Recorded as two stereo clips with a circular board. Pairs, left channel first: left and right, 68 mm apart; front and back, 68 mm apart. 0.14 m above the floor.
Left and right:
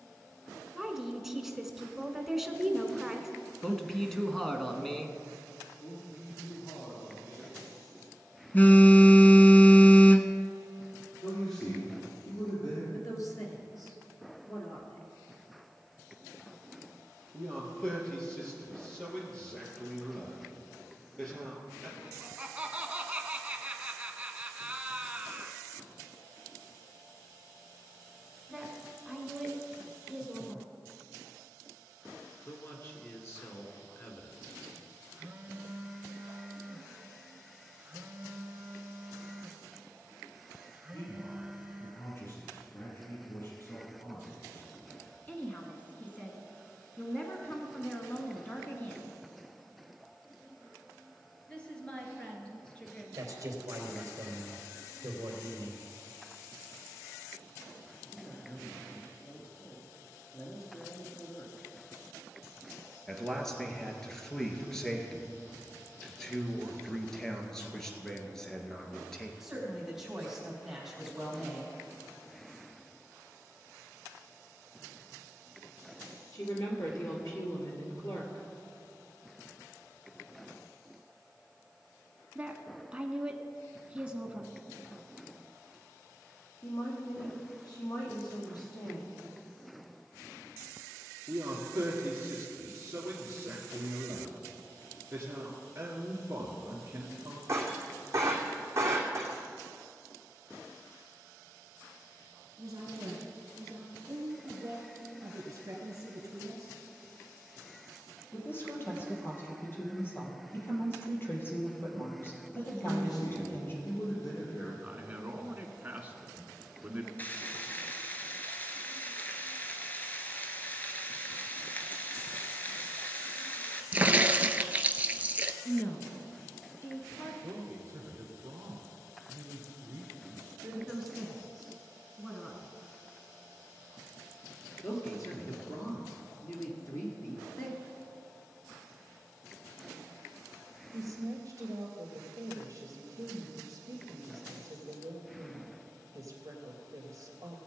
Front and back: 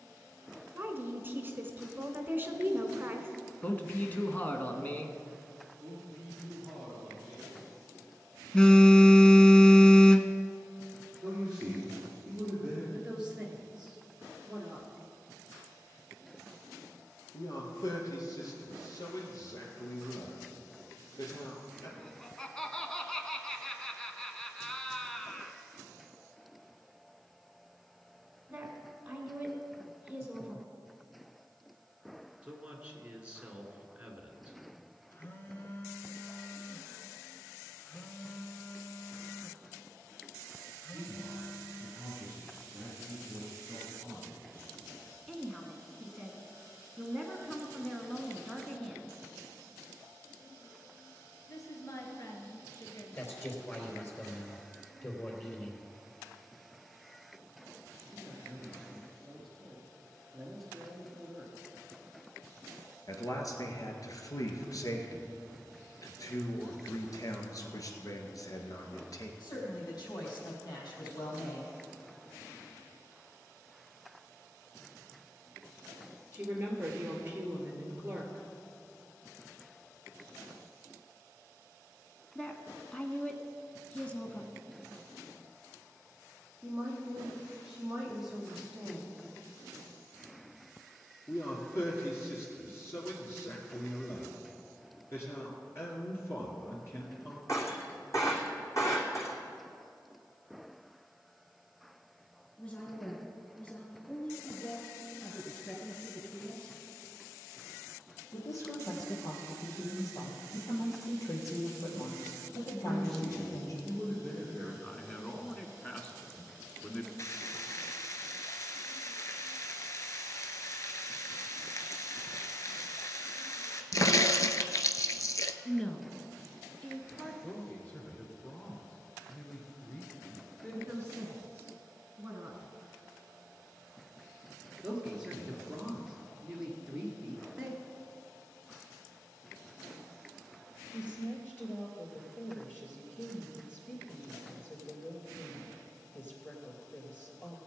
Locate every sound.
0.8 s a woman speaking: 170° right, 1.1 m
3.6 s a man speaking: 15° left, 1.2 m
5.8 s a man speaking: 100° left, 4.5 m
8.5 s a phone buzzing: 60° left, 0.5 m
11.2 s a man speaking: 100° left, 3.5 m
12.9 s a woman speaking: 110° left, 2.5 m
17.3 s a man speaking: 10° left, 3.5 m
22.0 s laughter: 60° right, 1.2 m
28.5 s a woman speaking: 165° left, 1.6 m
32.4 s a man speaking: 120° left, 2 m
35.1 s a phone buzzing: 35° right, 1.3 m
40.9 s a man speaking: 125° left, 5 m
45.3 s a woman speaking: 80° left, 1.5 m
51.5 s a woman speaking: 20° left, 2.5 m
53.2 s a man speaking: 55° right, 3 m
58.0 s a man speaking: 90° left, 2.5 m
63.1 s a man speaking: 5° left, 2 m
69.4 s a man speaking: 5° right, 4.5 m
76.3 s a woman speaking: 120° left, 2.5 m
82.3 s a woman speaking: 40° right, 1.3 m
86.6 s a woman speaking: 95° left, 4.5 m
91.3 s a man speaking: 40° right, 2.5 m
97.5 s breaking glass: 45° right, 2.5 m
102.6 s a woman speaking: 70° right, 2.5 m
108.3 s a woman speaking: 35° left, 4 m
112.8 s a man speaking: 85° left, 3 m
114.8 s a man speaking: 50° right, 1.5 m
117.2 s frying: 30° left, 1.2 m
123.9 s a crack: 25° right, 0.6 m
125.7 s a woman speaking: 75° left, 1.5 m
127.4 s a man speaking: 60° right, 2 m
130.8 s a woman speaking: 175° left, 1.8 m
134.8 s a man speaking: 105° left, 2.5 m
140.9 s a woman speaking: 60° right, 2.5 m